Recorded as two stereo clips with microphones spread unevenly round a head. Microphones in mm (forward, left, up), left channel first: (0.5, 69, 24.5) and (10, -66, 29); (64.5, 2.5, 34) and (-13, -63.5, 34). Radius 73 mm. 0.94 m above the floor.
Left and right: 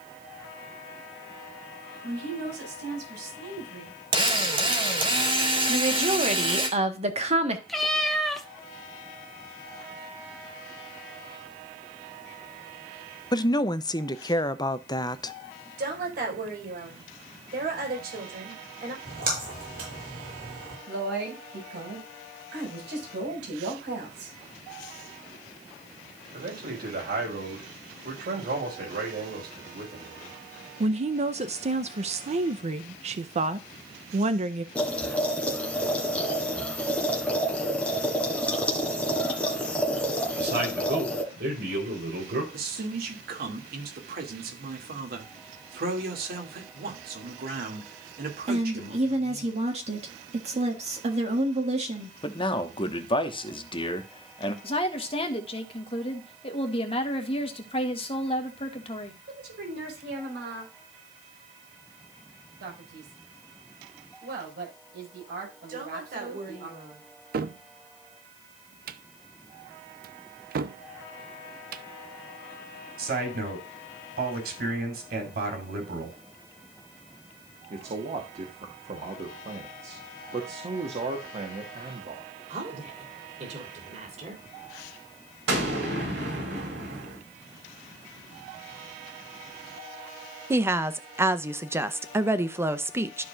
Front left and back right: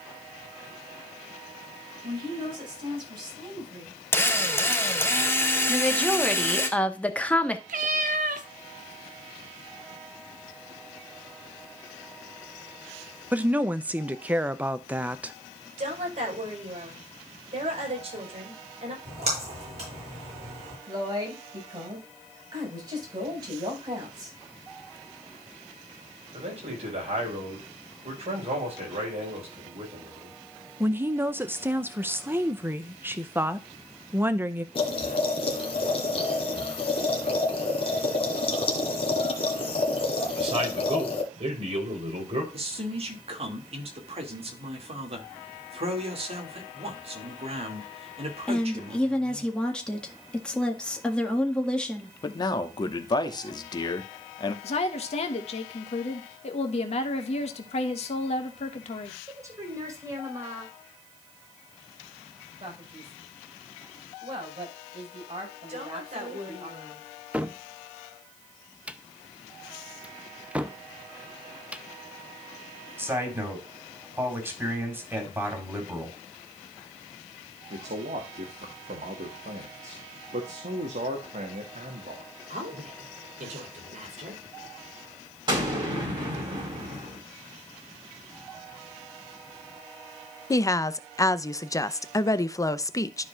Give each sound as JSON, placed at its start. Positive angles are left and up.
{"t": 2.0, "sound": "a woman speaking", "azimuth_deg": -100, "distance_m": 6.5}
{"t": 4.1, "sound": "a drill", "azimuth_deg": -30, "distance_m": 2.5}
{"t": 5.7, "sound": "a woman speaking", "azimuth_deg": -40, "distance_m": 1.3}
{"t": 7.7, "sound": "a cat meowing", "azimuth_deg": -175, "distance_m": 0.6}
{"t": 13.3, "sound": "a woman speaking", "azimuth_deg": 145, "distance_m": 0.6}
{"t": 15.8, "sound": "a woman speaking", "azimuth_deg": -110, "distance_m": 4.5}
{"t": 19.1, "sound": "a splash", "azimuth_deg": -115, "distance_m": 7.0}
{"t": 20.9, "sound": "a woman speaking", "azimuth_deg": -95, "distance_m": 6.0}
{"t": 26.3, "sound": "a man speaking", "azimuth_deg": -110, "distance_m": 5.5}
{"t": 30.8, "sound": "a woman speaking", "azimuth_deg": -80, "distance_m": 0.6}
{"t": 34.8, "sound": "boiling", "azimuth_deg": 10, "distance_m": 1.7}
{"t": 40.2, "sound": "a man speaking", "azimuth_deg": -105, "distance_m": 3.5}
{"t": 42.5, "sound": "a man speaking", "azimuth_deg": -110, "distance_m": 2.5}
{"t": 48.5, "sound": "a woman speaking", "azimuth_deg": -40, "distance_m": 1.7}
{"t": 52.2, "sound": "a man speaking", "azimuth_deg": 65, "distance_m": 1.1}
{"t": 54.6, "sound": "a woman speaking", "azimuth_deg": 50, "distance_m": 1.7}
{"t": 59.3, "sound": "a woman speaking", "azimuth_deg": -80, "distance_m": 4.5}
{"t": 62.6, "sound": "a man speaking", "azimuth_deg": -105, "distance_m": 5.0}
{"t": 65.7, "sound": "a woman speaking", "azimuth_deg": -120, "distance_m": 4.0}
{"t": 67.3, "sound": "a cupboard door", "azimuth_deg": -60, "distance_m": 0.6}
{"t": 73.0, "sound": "a man speaking", "azimuth_deg": -70, "distance_m": 4.0}
{"t": 77.7, "sound": "a man speaking", "azimuth_deg": -135, "distance_m": 1.6}
{"t": 82.5, "sound": "a woman speaking", "azimuth_deg": -130, "distance_m": 3.5}
{"t": 85.5, "sound": "an explosion", "azimuth_deg": -95, "distance_m": 4.5}
{"t": 90.5, "sound": "a woman speaking", "azimuth_deg": -15, "distance_m": 0.7}